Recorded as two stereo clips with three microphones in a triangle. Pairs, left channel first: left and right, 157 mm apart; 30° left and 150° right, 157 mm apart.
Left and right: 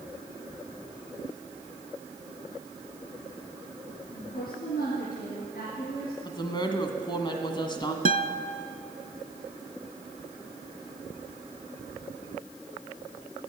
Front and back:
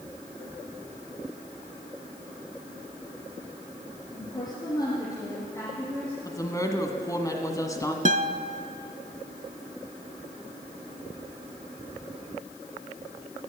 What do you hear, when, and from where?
4.1 s a woman speaking: 85° left, 4.5 m; by 6.2 s 115° left, 2.5 m
6.2 s a woman speaking: 75° left, 1.3 m
8.1 s a guitar: 115° right, 0.6 m